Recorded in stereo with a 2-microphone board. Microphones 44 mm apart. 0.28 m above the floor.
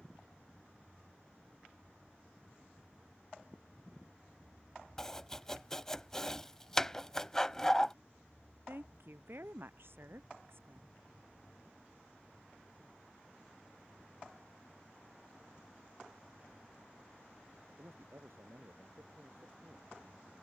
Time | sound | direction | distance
5.0 | chopping | 15° left (ahead or behind) | ?
8.7 | a woman speaking | 60° right (ahead or behind) | ?
17.8 | a man speaking | 75° right (ahead or behind) | ?